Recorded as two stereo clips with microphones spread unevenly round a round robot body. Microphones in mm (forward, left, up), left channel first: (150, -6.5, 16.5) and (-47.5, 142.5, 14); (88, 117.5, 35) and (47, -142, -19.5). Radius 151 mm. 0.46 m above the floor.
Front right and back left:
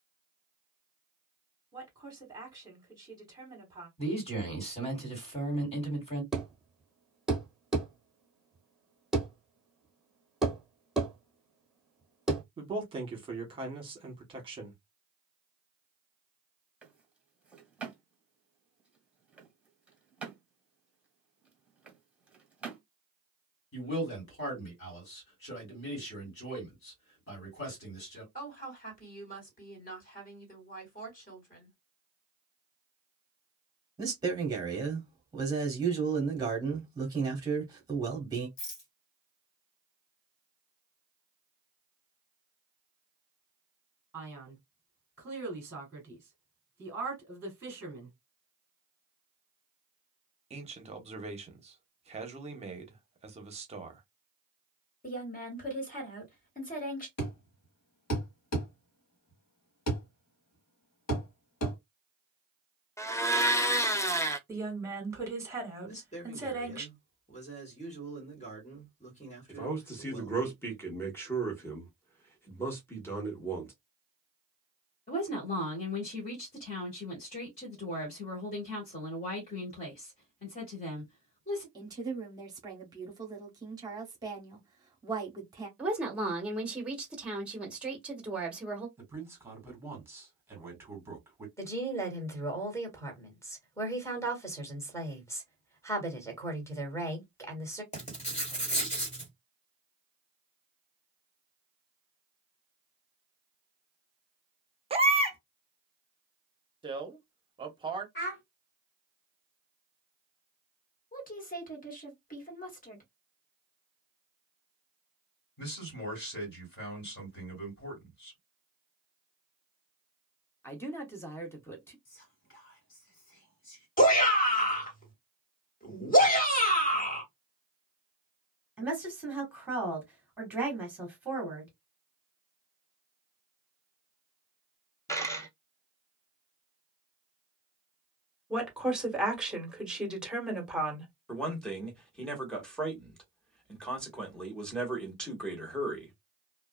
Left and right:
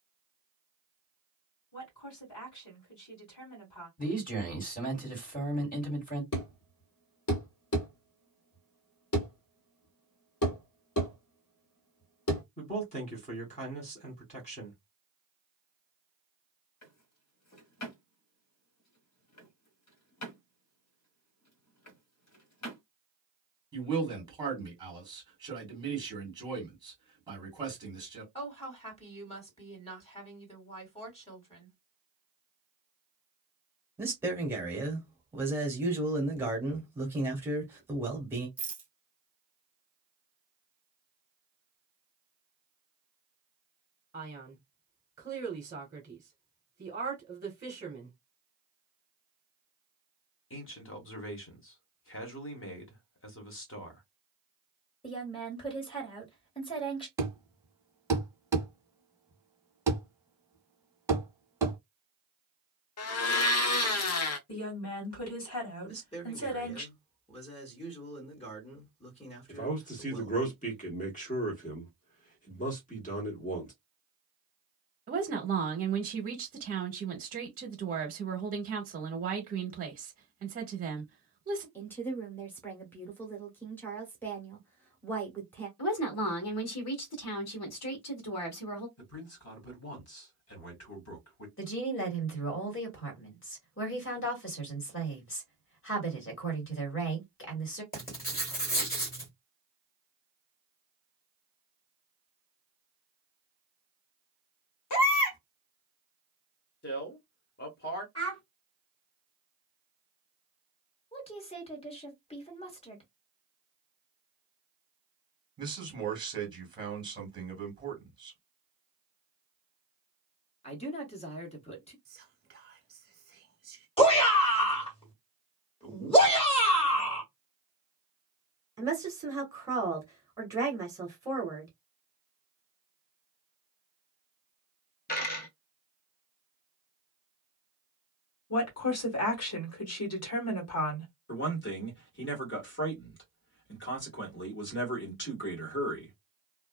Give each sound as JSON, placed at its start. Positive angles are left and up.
{"t": 1.7, "sound": "a woman speaking", "azimuth_deg": 75, "distance_m": 1.4}
{"t": 4.0, "sound": "a man speaking", "azimuth_deg": 20, "distance_m": 2.0}
{"t": 6.3, "sound": "a thud", "azimuth_deg": 55, "distance_m": 1.3}
{"t": 12.6, "sound": "a man speaking", "azimuth_deg": 135, "distance_m": 1.2}
{"t": 16.8, "sound": "a drawer", "azimuth_deg": 60, "distance_m": 1.4}
{"t": 23.7, "sound": "a man speaking", "azimuth_deg": -40, "distance_m": 1.8}
{"t": 28.4, "sound": "a woman speaking", "azimuth_deg": 10, "distance_m": 1.9}
{"t": 34.0, "sound": "a man speaking", "azimuth_deg": -155, "distance_m": 1.0}
{"t": 38.6, "sound": "a rattle", "azimuth_deg": -25, "distance_m": 1.4}
{"t": 44.1, "sound": "a man speaking", "azimuth_deg": -145, "distance_m": 1.3}
{"t": 50.5, "sound": "a man speaking", "azimuth_deg": 100, "distance_m": 0.8}
{"t": 55.0, "sound": "a woman speaking", "azimuth_deg": 5, "distance_m": 1.8}
{"t": 57.2, "sound": "a thud", "azimuth_deg": -20, "distance_m": 1.2}
{"t": 63.0, "sound": "a blender", "azimuth_deg": 45, "distance_m": 0.5}
{"t": 64.5, "sound": "a woman speaking", "azimuth_deg": 70, "distance_m": 1.8}
{"t": 65.9, "sound": "a man speaking", "azimuth_deg": 10, "distance_m": 1.7}
{"t": 69.5, "sound": "a man speaking", "azimuth_deg": 30, "distance_m": 1.3}
{"t": 75.1, "sound": "a woman speaking", "azimuth_deg": -80, "distance_m": 0.9}
{"t": 81.8, "sound": "a woman speaking", "azimuth_deg": -175, "distance_m": 0.9}
{"t": 85.8, "sound": "a woman speaking", "azimuth_deg": 60, "distance_m": 1.1}
{"t": 89.0, "sound": "a man speaking", "azimuth_deg": 65, "distance_m": 1.9}
{"t": 91.6, "sound": "a woman speaking", "azimuth_deg": 40, "distance_m": 1.6}
{"t": 97.9, "sound": "writing", "azimuth_deg": 20, "distance_m": 1.8}
{"t": 104.9, "sound": "a baby crying", "azimuth_deg": 80, "distance_m": 0.8}
{"t": 106.8, "sound": "a man speaking", "azimuth_deg": 100, "distance_m": 0.8}
{"t": 108.2, "sound": "a child speaking", "azimuth_deg": 5, "distance_m": 1.7}
{"t": 111.1, "sound": "a woman speaking", "azimuth_deg": 10, "distance_m": 1.3}
{"t": 115.6, "sound": "a man speaking", "azimuth_deg": -50, "distance_m": 1.7}
{"t": 120.6, "sound": "a man speaking", "azimuth_deg": 25, "distance_m": 0.8}
{"t": 122.0, "sound": "whispering", "azimuth_deg": -70, "distance_m": 1.3}
{"t": 124.0, "sound": "a shout", "azimuth_deg": 10, "distance_m": 1.8}
{"t": 128.8, "sound": "a woman speaking", "azimuth_deg": -140, "distance_m": 1.3}
{"t": 135.1, "sound": "a dropped coin", "azimuth_deg": 40, "distance_m": 0.7}
{"t": 138.5, "sound": "a woman speaking", "azimuth_deg": 55, "distance_m": 1.3}
{"t": 141.3, "sound": "a man speaking", "azimuth_deg": 50, "distance_m": 1.4}